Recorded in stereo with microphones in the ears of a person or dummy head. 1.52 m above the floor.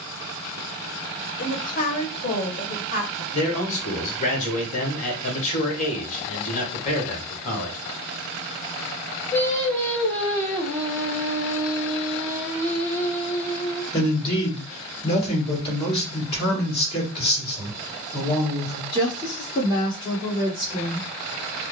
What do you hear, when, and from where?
1.4 s a woman speaking: 55° left (ahead or behind), 1.2 m; by 3.2 s 40° left (ahead or behind), 2 m
3.3 s a man speaking: 40° left (ahead or behind), 1.4 m
9.3 s singing: 15° left (ahead or behind), 1.0 m
13.9 s a man speaking: 35° left (ahead or behind), 2.0 m
18.9 s a woman speaking: 25° left (ahead or behind), 1.5 m